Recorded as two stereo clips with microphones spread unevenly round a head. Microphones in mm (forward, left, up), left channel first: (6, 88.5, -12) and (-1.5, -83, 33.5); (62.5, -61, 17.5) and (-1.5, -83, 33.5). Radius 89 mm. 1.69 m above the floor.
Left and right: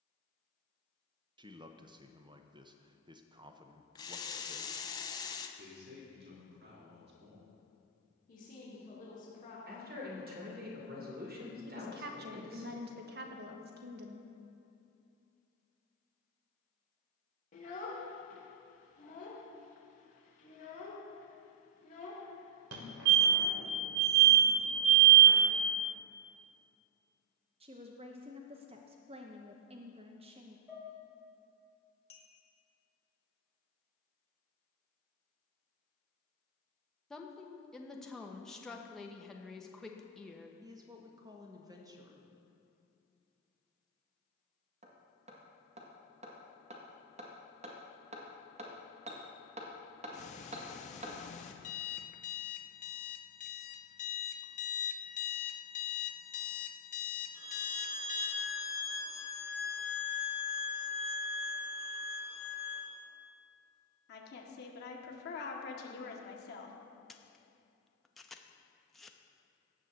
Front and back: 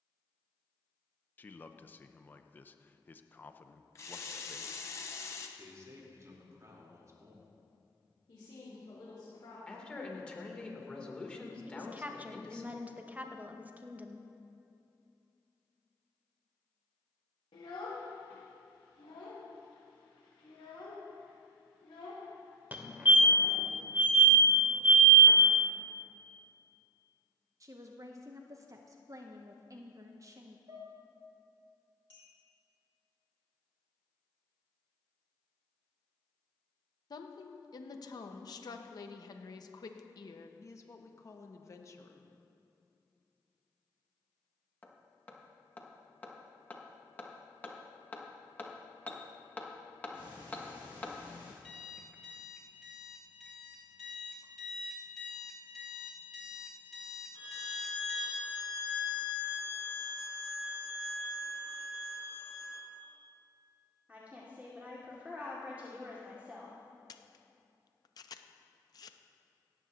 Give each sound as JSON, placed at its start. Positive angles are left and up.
{"t": 1.4, "sound": "a man speaking", "azimuth_deg": -50, "distance_m": 0.7}
{"t": 4.0, "sound": "a running tap", "azimuth_deg": 15, "distance_m": 0.7}
{"t": 5.6, "sound": "a man speaking", "azimuth_deg": -120, "distance_m": 3.5}
{"t": 8.3, "sound": "a woman speaking", "azimuth_deg": 40, "distance_m": 3.0}
{"t": 9.7, "sound": "a man speaking", "azimuth_deg": -55, "distance_m": 3.0}
{"t": 11.7, "sound": "a woman speaking", "azimuth_deg": -100, "distance_m": 1.2}
{"t": 17.5, "sound": "a child speaking", "azimuth_deg": 35, "distance_m": 1.5}
{"t": 22.7, "sound": "a fire alarm", "azimuth_deg": -95, "distance_m": 1.9}
{"t": 27.6, "sound": "a woman speaking", "azimuth_deg": -140, "distance_m": 0.7}
{"t": 30.7, "sound": "dishes clattering", "azimuth_deg": -165, "distance_m": 2.0}
{"t": 32.1, "sound": "a clink", "azimuth_deg": 75, "distance_m": 1.8}
{"t": 37.1, "sound": "a woman speaking", "azimuth_deg": -5, "distance_m": 1.1}
{"t": 40.6, "sound": "a woman speaking", "azimuth_deg": -30, "distance_m": 1.4}
{"t": 44.8, "sound": "hammering", "azimuth_deg": -50, "distance_m": 1.6}
{"t": 50.1, "sound": "ticking", "azimuth_deg": 140, "distance_m": 1.0}
{"t": 51.6, "sound": "an alarm clock", "azimuth_deg": 125, "distance_m": 0.9}
{"t": 57.3, "sound": "a violin", "azimuth_deg": -15, "distance_m": 5.5}
{"t": 64.1, "sound": "a woman speaking", "azimuth_deg": 120, "distance_m": 1.8}
{"t": 67.1, "sound": "a camera shutter", "azimuth_deg": 0, "distance_m": 0.6}